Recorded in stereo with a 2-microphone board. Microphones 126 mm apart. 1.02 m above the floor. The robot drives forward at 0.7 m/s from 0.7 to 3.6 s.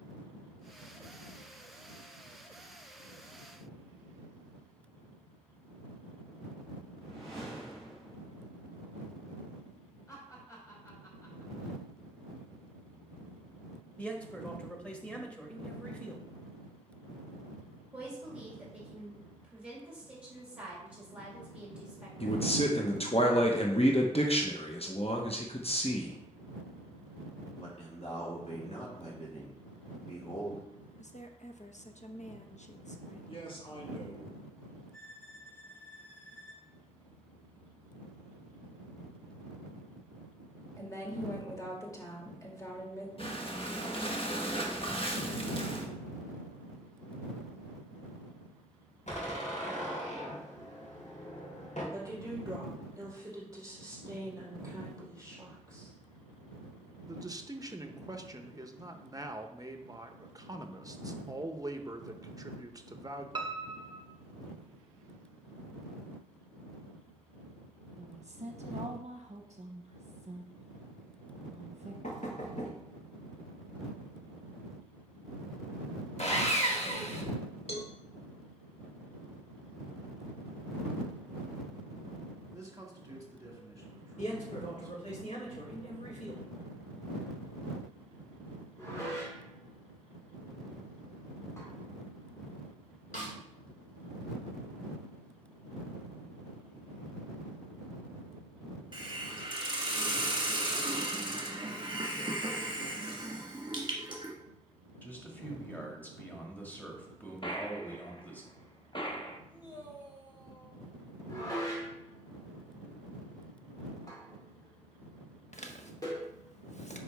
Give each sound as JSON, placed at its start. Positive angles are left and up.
{"t": 7.0, "sound": "a whoosh", "side_deg": 5, "distance_m": 4.0}
{"t": 10.1, "sound": "laughter", "side_deg": 25, "distance_m": 4.5}
{"t": 14.0, "sound": "a man speaking", "side_deg": 10, "distance_m": 1.3}
{"t": 17.9, "sound": "a woman speaking", "side_deg": -10, "distance_m": 2.5}
{"t": 22.2, "sound": "a man speaking", "side_deg": 50, "distance_m": 0.9}
{"t": 27.6, "sound": "a man speaking", "side_deg": 60, "distance_m": 2.5}
{"t": 31.0, "sound": "a woman speaking", "side_deg": 70, "distance_m": 0.8}
{"t": 33.3, "sound": "a man speaking", "side_deg": 45, "distance_m": 2.0}
{"t": 34.9, "sound": "a violin", "side_deg": 15, "distance_m": 3.5}
{"t": 40.8, "sound": "a woman speaking", "side_deg": 25, "distance_m": 1.9}
{"t": 43.2, "sound": "breathing", "side_deg": 45, "distance_m": 1.2}
{"t": 49.1, "sound": "a door slam", "side_deg": 70, "distance_m": 3.0}
{"t": 51.9, "sound": "a woman speaking", "side_deg": -25, "distance_m": 4.0}
{"t": 57.1, "sound": "a man speaking", "side_deg": -30, "distance_m": 0.8}
{"t": 63.4, "sound": "a piano", "side_deg": -35, "distance_m": 0.9}
{"t": 68.0, "sound": "a woman speaking", "side_deg": -55, "distance_m": 0.8}
{"t": 72.0, "sound": "knocking", "side_deg": 75, "distance_m": 1.9}
{"t": 76.2, "sound": "sawing", "side_deg": 60, "distance_m": 1.3}
{"t": 77.7, "sound": "a cowbell", "side_deg": 55, "distance_m": 1.2}
{"t": 82.5, "sound": "a man speaking", "side_deg": -30, "distance_m": 1.9}
{"t": 84.2, "sound": "a man speaking", "side_deg": 70, "distance_m": 3.0}
{"t": 88.8, "sound": "dishes clattering", "side_deg": 25, "distance_m": 2.0}
{"t": 93.1, "sound": "a snare drum", "side_deg": 80, "distance_m": 1.6}
{"t": 98.9, "sound": "a hiss", "side_deg": -40, "distance_m": 1.5}
{"t": 105.0, "sound": "a man speaking", "side_deg": 15, "distance_m": 1.8}
{"t": 107.4, "sound": "a gunshot", "side_deg": 40, "distance_m": 0.9}
{"t": 109.5, "sound": "a man speaking", "side_deg": 35, "distance_m": 1.7}
{"t": 111.3, "sound": "dishes clattering", "side_deg": 30, "distance_m": 1.9}
{"t": 115.5, "sound": "a man speaking", "side_deg": 65, "distance_m": 1.2}